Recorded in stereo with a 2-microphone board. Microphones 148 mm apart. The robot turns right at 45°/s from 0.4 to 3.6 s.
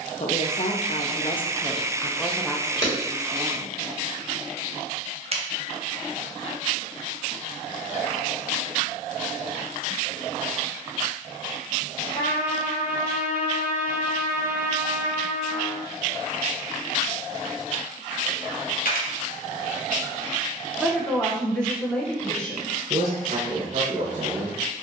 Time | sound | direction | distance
0.2 | a woman speaking | 85° left | 0.5 m
2.8 | a clap | 25° left (ahead or behind) | 1.7 m
5.3 | a finger snap | 45° right (ahead or behind) | 0.5 m
12.2 | a trumpet | 75° left (ahead or behind) | 1.0 m
18.9 | a camera shutter | 70° left (ahead or behind) | 1.0 m
20.8 | a woman speaking | 5° left (ahead or behind) | 0.8 m
22.9 | a man speaking | 65° right (ahead or behind) | 0.9 m